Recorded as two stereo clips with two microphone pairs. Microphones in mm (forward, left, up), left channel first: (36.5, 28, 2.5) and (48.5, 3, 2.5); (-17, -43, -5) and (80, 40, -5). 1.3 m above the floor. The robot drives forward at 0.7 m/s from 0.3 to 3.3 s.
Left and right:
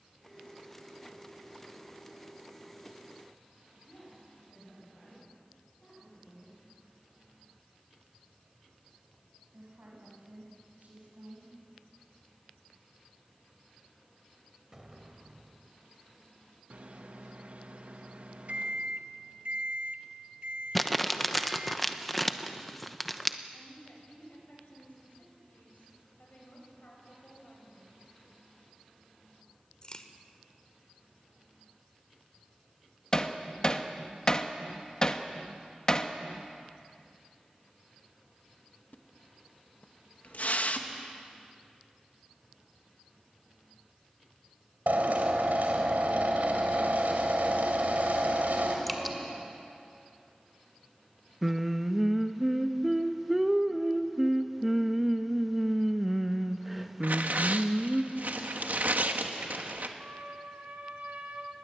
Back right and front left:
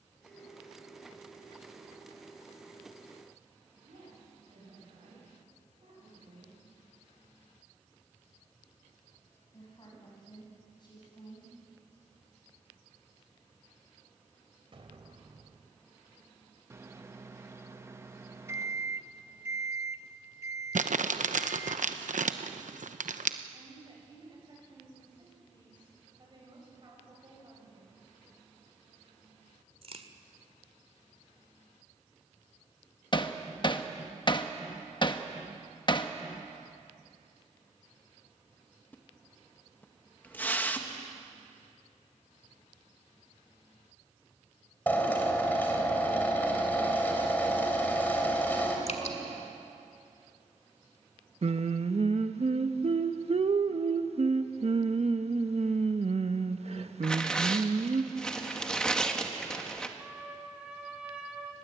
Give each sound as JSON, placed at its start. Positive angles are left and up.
{"t": 3.8, "sound": "a woman speaking", "azimuth_deg": 65, "distance_m": 7.5}
{"t": 9.5, "sound": "a woman speaking", "azimuth_deg": -85, "distance_m": 7.5}
{"t": 14.7, "sound": "an explosion", "azimuth_deg": 5, "distance_m": 1.9}
{"t": 16.7, "sound": "a microwave", "azimuth_deg": -30, "distance_m": 1.1}
{"t": 20.8, "sound": "crumpling", "azimuth_deg": 25, "distance_m": 0.9}
{"t": 23.5, "sound": "a woman speaking", "azimuth_deg": 95, "distance_m": 7.5}
{"t": 29.8, "sound": "a crack", "azimuth_deg": 60, "distance_m": 1.4}
{"t": 33.1, "sound": "hammering", "azimuth_deg": 175, "distance_m": 0.9}
{"t": 38.9, "sound": "a splash", "azimuth_deg": 145, "distance_m": 1.2}
{"t": 44.9, "sound": "a drill", "azimuth_deg": -65, "distance_m": 3.0}
{"t": 48.9, "sound": "dripping", "azimuth_deg": -155, "distance_m": 1.5}
{"t": 51.4, "sound": "singing", "azimuth_deg": 15, "distance_m": 0.9}
{"t": 57.0, "sound": "tearing paper", "azimuth_deg": -55, "distance_m": 1.3}
{"t": 60.0, "sound": "a trumpet", "azimuth_deg": -40, "distance_m": 2.0}